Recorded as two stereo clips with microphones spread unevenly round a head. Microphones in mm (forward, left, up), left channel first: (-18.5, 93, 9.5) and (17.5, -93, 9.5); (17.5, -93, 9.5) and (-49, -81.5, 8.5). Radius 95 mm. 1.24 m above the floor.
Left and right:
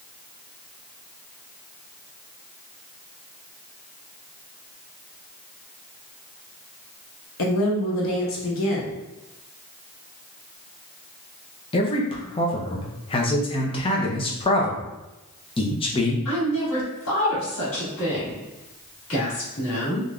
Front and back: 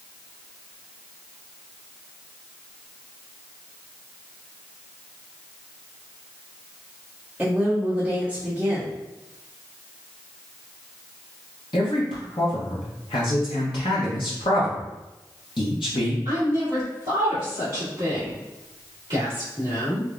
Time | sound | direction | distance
7.4 | a woman speaking | 95° left | 0.8 m
11.7 | a man speaking | 35° left | 0.7 m
16.2 | a woman speaking | 120° left | 2.0 m